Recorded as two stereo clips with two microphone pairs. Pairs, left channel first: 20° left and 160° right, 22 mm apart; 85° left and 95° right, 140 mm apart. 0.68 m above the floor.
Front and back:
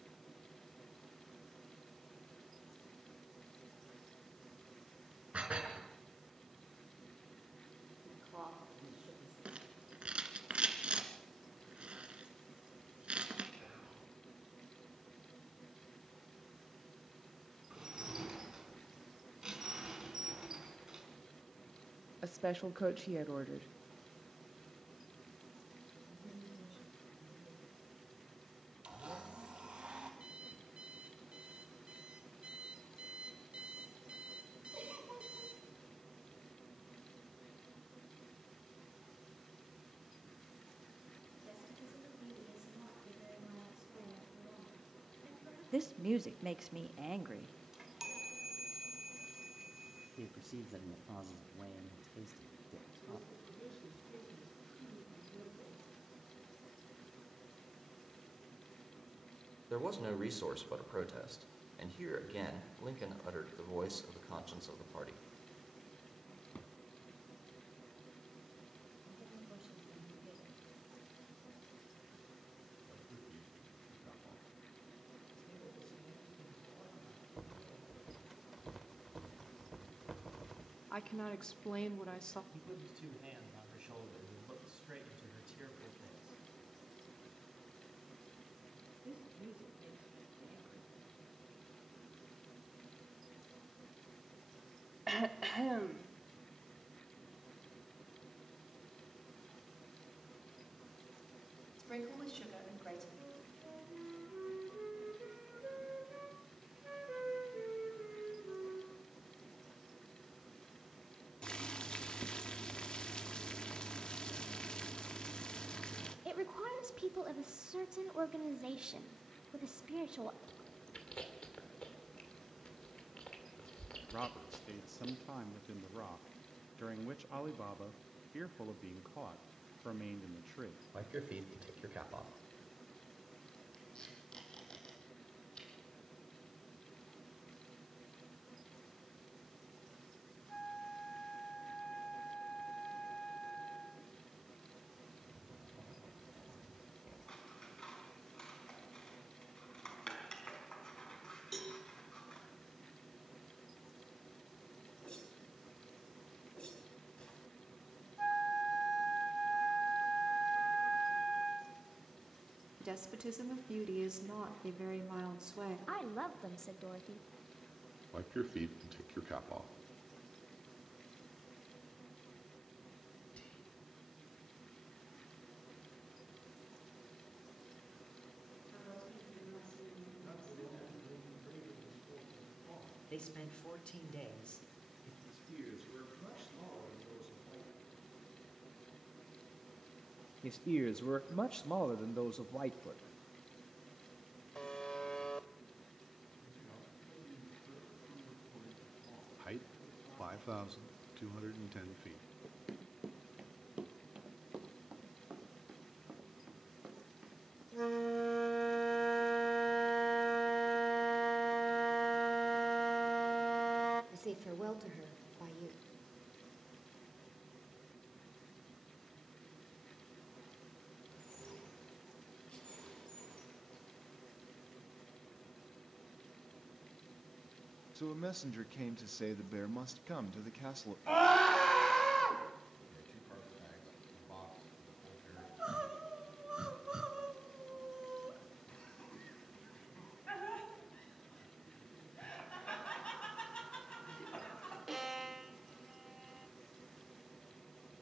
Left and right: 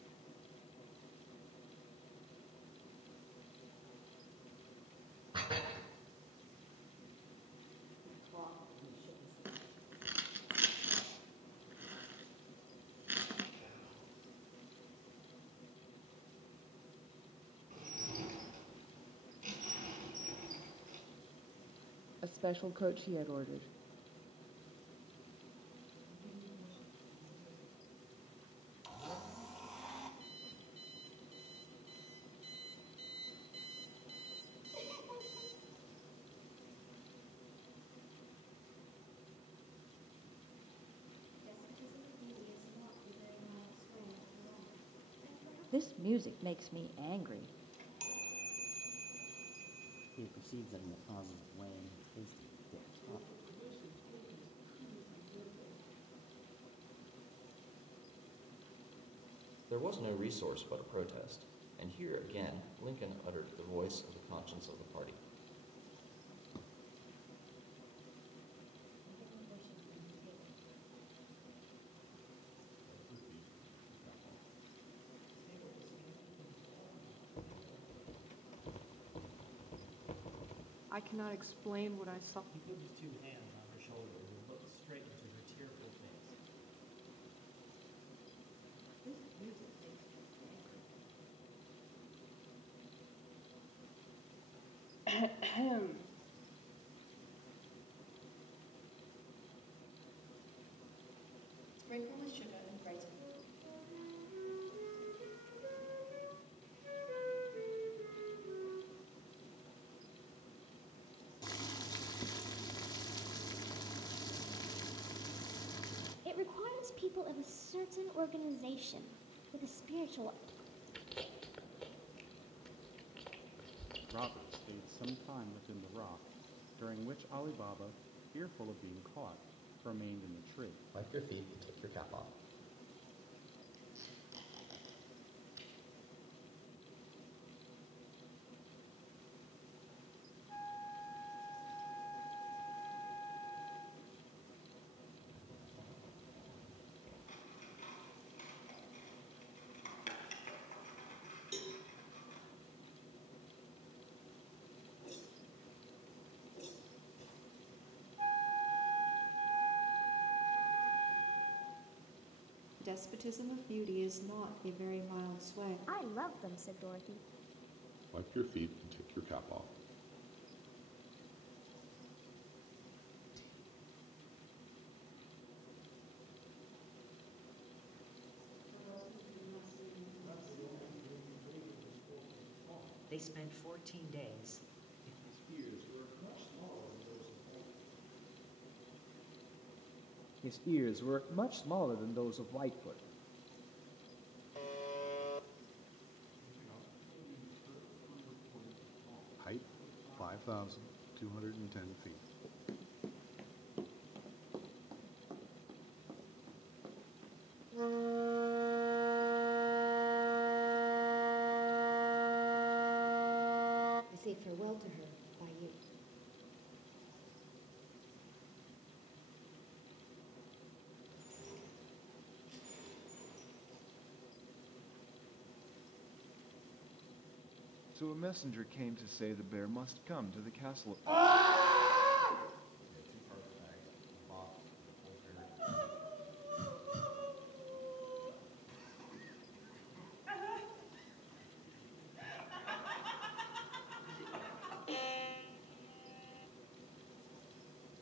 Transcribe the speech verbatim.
A special coach he had ordered. This music makes me angry. He perceives that in the pauses of weighing and tasting the top. There was no resource but a protest, and here again Lincoln uttered the voice of the conscience of the party. I cannot explain what I saw. He put his two hands on her shoulder and looked straight into her tearful face. This music makes me angry. Sprinkle with sugar and grated. It requires people of a certain organization with a spiritual. Robert stayed some time within the rock, during which Ali Baba, fearful of being caught, remained in the tree. Wipe your feet and take your cap off. Despotism of beauty is not a very mild sway. I love them, said Dorothy. Wipe your feet and take your cap off. They spent fourteen days. His ears were much smaller than those of White. His ears were much smaller than those of Whitefoot. Height, five thousand two hundred ten feet. I say farewell to her by you. So a messenger came to say the bear must come to the castle. Ah! There are two carpet bags, a box, and a full pair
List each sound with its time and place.
5.3 s dishes clattering: 150° right, 5 m
8.1 s a woman speaking: 110° right, 2 m
9.4 s a rattle: 170° right, 1.9 m
13.6 s whispering: 105° right, 7.5 m
17.7 s dishes clattering: 100° right, 5 m
22.2 s a woman speaking: 65° right, 0.7 m
26.1 s a woman speaking: 65° right, 9 m
28.8 s a blender: straight behind, 3 m
30.2 s an alarm clock: 135° right, 3 m
34.7 s a giggle: 170° right, 6 m
41.4 s a woman speaking: 90° right, 9 m
45.7 s a woman speaking: 100° right, 0.9 m
47.7 s a chime: 90° right, 3 m
50.2 s a man speaking: 125° left, 1.1 m
53.0 s a woman speaking: 40° right, 5.5 m
59.7 s a man speaking: 70° right, 2 m
66.3 s a drawer: 30° left, 1.5 m
69.0 s a woman speaking: 90° right, 4 m
72.9 s a man speaking: 75° left, 4 m
75.3 s a man speaking: 80° left, 6 m
77.4 s a rattle: 115° left, 0.8 m
80.9 s a woman speaking: 20° right, 1.0 m
82.5 s a man speaking: 110° right, 4 m
89.0 s a woman speaking: 165° right, 6.5 m
95.1 s throat clearing: 110° left, 1.0 m
101.8 s a woman speaking: 90° left, 4.5 m
103.2 s a flute: 110° right, 3 m
111.4 s boiling: 35° left, 1.3 m
116.2 s a woman speaking: 115° right, 1.4 m
120.5 s chewing: straight ahead, 2.5 m
124.1 s a man speaking: 65° right, 0.7 m
130.9 s a man speaking: 145° right, 2 m
133.7 s tape being pulled: 25° right, 4 m
140.5 s a flute: 30° left, 1.2 m
145.2 s writing: 120° right, 6 m
147.3 s scissors: 70° left, 4 m
151.5 s a cowbell: 60° right, 5.5 m
155.0 s a whoosh: 55° left, 4.5 m
158.2 s a flute: 70° right, 1.6 m
162.8 s a woman speaking: 115° right, 1.4 m
165.9 s a woman speaking: 45° left, 0.8 m
168.1 s a man speaking: 90° right, 1.4 m
173.4 s whispering: 25° left, 3 m
178.7 s a woman speaking: 65° left, 7.5 m
180.2 s a man speaking: 55° right, 9 m
183.1 s a man speaking: straight ahead, 2.5 m
185.2 s a man speaking: 75° right, 8.5 m
190.4 s a man speaking: 45° left, 0.6 m
194.6 s a buzzer: 70° left, 0.8 m
196.4 s a man speaking: 15° left, 6 m
199.4 s a man speaking: 140° left, 0.9 m
202.4 s running footsteps: 95° left, 0.8 m; by 207.6 s 145° right, 3.5 m
207.7 s a flute: 55° right, 0.5 m
214.1 s a woman speaking: 80° right, 1.7 m
221.1 s dishes clattering: 5° right, 9.5 m
227.9 s a man speaking: 30° right, 0.7 m
231.1 s a scream: 40° right, 5 m
232.9 s a man speaking: 30° right, 5.5 m
235.4 s crying: 105° right, 2 m
238.7 s laughter: straight ahead, 6 m
244.9 s a violin: 125° left, 0.6 m